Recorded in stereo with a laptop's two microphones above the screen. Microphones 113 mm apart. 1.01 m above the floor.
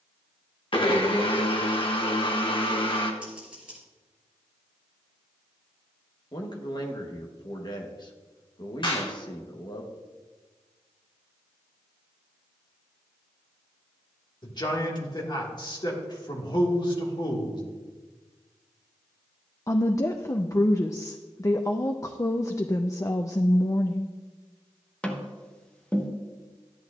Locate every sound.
0.7 s a blender: 50° left (ahead or behind), 1.0 m
3.2 s scissors: 10° right (ahead or behind), 4 m
6.3 s a man speaking: 40° left (ahead or behind), 0.9 m
8.8 s a clap: 50° left (ahead or behind), 3.5 m
14.4 s a man speaking: 40° left (ahead or behind), 1.5 m
19.7 s a woman speaking: 30° left (ahead or behind), 0.5 m
25.0 s tapping: 10° left (ahead or behind), 0.8 m